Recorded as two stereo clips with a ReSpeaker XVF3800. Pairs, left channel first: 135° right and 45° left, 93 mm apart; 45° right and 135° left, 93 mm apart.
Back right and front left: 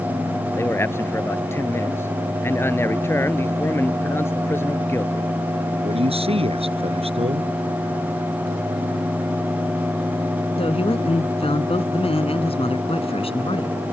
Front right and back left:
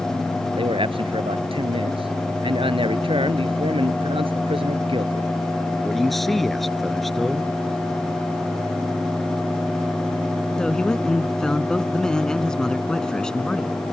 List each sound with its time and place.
0.5 s a man speaking: 160° left
5.8 s a man speaking: 45° left
10.6 s a man speaking: 125° right